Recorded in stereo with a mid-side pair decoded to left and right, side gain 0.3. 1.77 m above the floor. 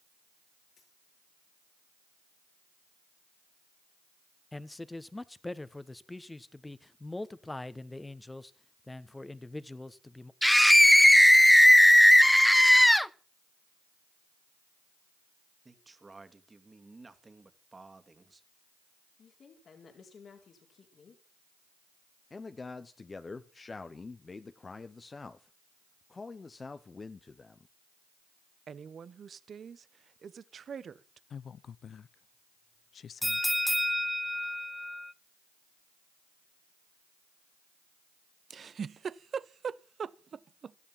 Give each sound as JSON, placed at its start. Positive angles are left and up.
{"t": 0.8, "sound": "a dropped coin", "azimuth_deg": 70, "distance_m": 8.5}
{"t": 4.5, "sound": "a man speaking", "azimuth_deg": 20, "distance_m": 1.5}
{"t": 10.4, "sound": "a scream", "azimuth_deg": 5, "distance_m": 1.2}
{"t": 15.7, "sound": "a man speaking", "azimuth_deg": -35, "distance_m": 2.5}
{"t": 19.2, "sound": "a woman speaking", "azimuth_deg": 65, "distance_m": 4.5}
{"t": 22.3, "sound": "a man speaking", "azimuth_deg": 40, "distance_m": 1.1}
{"t": 28.7, "sound": "a woman speaking", "azimuth_deg": -65, "distance_m": 1.3}
{"t": 31.3, "sound": "a woman speaking", "azimuth_deg": 70, "distance_m": 0.8}
{"t": 33.2, "sound": "a bell", "azimuth_deg": 10, "distance_m": 0.7}
{"t": 38.5, "sound": "a giggle", "azimuth_deg": -65, "distance_m": 0.7}